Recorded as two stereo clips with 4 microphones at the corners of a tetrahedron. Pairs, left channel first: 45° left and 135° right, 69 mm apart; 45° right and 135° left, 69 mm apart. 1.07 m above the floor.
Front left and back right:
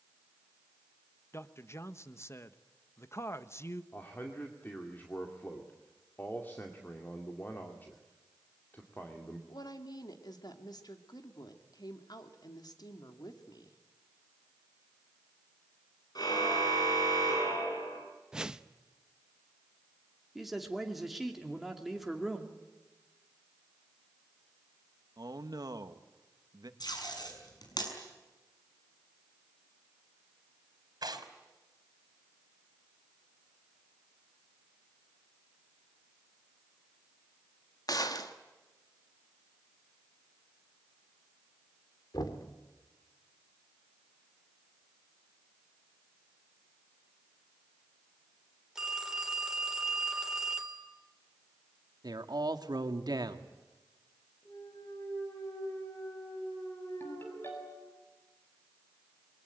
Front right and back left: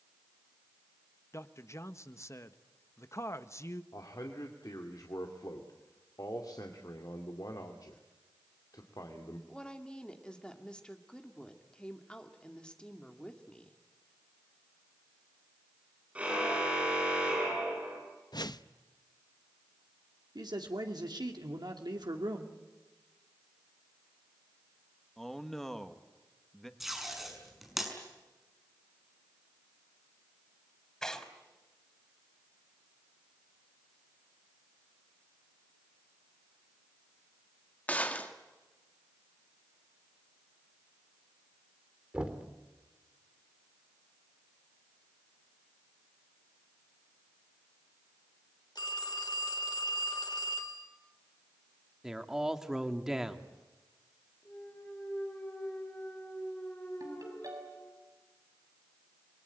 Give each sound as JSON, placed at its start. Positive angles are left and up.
{"t": 1.3, "sound": "a man speaking", "azimuth_deg": 0, "distance_m": 1.1}
{"t": 3.9, "sound": "a man speaking", "azimuth_deg": -15, "distance_m": 2.5}
{"t": 9.5, "sound": "a woman speaking", "azimuth_deg": 30, "distance_m": 2.0}
{"t": 16.1, "sound": "a car horn", "azimuth_deg": 65, "distance_m": 10.0}
{"t": 18.3, "sound": "a whoosh", "azimuth_deg": -55, "distance_m": 0.8}
{"t": 20.4, "sound": "a man speaking", "azimuth_deg": 135, "distance_m": 2.0}
{"t": 25.2, "sound": "a man speaking", "azimuth_deg": -130, "distance_m": 1.8}
{"t": 26.8, "sound": "tape being pulled", "azimuth_deg": 50, "distance_m": 6.5}
{"t": 31.0, "sound": "tearing paper", "azimuth_deg": -125, "distance_m": 3.5}
{"t": 37.9, "sound": "a gunshot", "azimuth_deg": 25, "distance_m": 2.0}
{"t": 42.1, "sound": "knocking", "azimuth_deg": 60, "distance_m": 2.5}
{"t": 48.8, "sound": "a phone ringing", "azimuth_deg": -55, "distance_m": 3.0}
{"t": 52.0, "sound": "a man speaking", "azimuth_deg": -140, "distance_m": 2.0}
{"t": 54.4, "sound": "a clunk", "azimuth_deg": 20, "distance_m": 6.5}
{"t": 57.0, "sound": "a ringtone", "azimuth_deg": 100, "distance_m": 6.5}